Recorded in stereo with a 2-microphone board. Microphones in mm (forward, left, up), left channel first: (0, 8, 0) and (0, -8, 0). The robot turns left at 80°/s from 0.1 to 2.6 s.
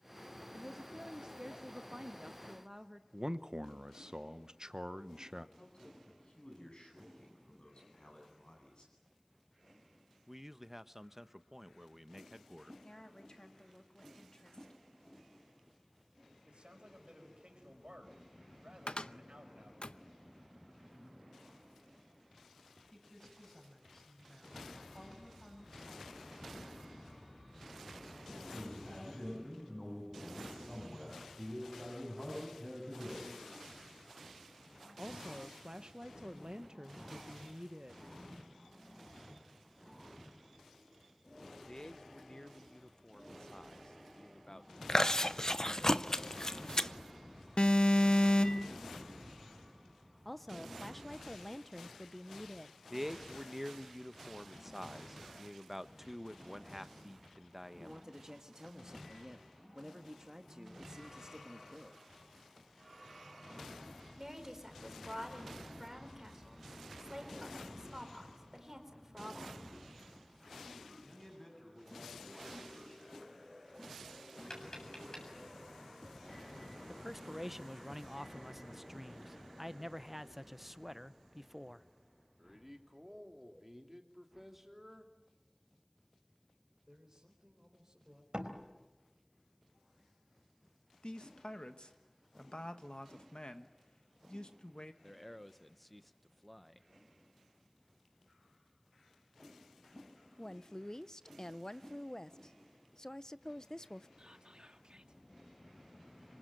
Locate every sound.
0.5 s a woman speaking: 5° left, 1.0 m; by 3.0 s 160° right, 1.0 m
3.1 s a man speaking: 45° right (ahead or behind), 0.9 m
5.6 s a man speaking: 65° left (ahead or behind), 10 m
10.3 s a man speaking: 15° right (ahead or behind), 0.7 m
12.8 s a woman speaking: 45° left (ahead or behind), 2.5 m
16.4 s a man speaking: 85° right, 5 m
18.9 s a cupboard door: 80° left, 0.6 m
22.9 s a woman speaking: 25° left (ahead or behind), 8 m
28.5 s a man speaking: 40° left (ahead or behind), 8 m
35.0 s a woman speaking: 60° right (ahead or behind), 0.8 m
41.7 s a man speaking: 40° left (ahead or behind), 0.8 m
44.9 s chewing: 30° left (ahead or behind), 0.6 m
47.6 s an alarm: 70° left (ahead or behind), 0.7 m
50.2 s a woman speaking: 5° left (ahead or behind), 0.6 m
52.9 s a man speaking: 15° right (ahead or behind), 0.9 m
57.8 s a man speaking: 35° right (ahead or behind), 1.3 m
64.2 s a woman speaking: 25° right (ahead or behind), 5 m
71.0 s a man speaking: 25° left (ahead or behind), 7.5 m
74.5 s tapping: 40° left (ahead or behind), 7.5 m
76.9 s a man speaking: 15° right (ahead or behind), 0.7 m
82.4 s a man speaking: 15° right (ahead or behind), 3 m
86.9 s a man speaking: 30° right (ahead or behind), 4 m
88.3 s a door slam: 65° right (ahead or behind), 3.5 m
91.0 s a man speaking: 60° left (ahead or behind), 1.4 m
95.0 s a man speaking: 5° left (ahead or behind), 0.7 m
100.4 s a woman speaking: 35° left (ahead or behind), 0.6 m
104.2 s whispering: 60° right (ahead or behind), 2 m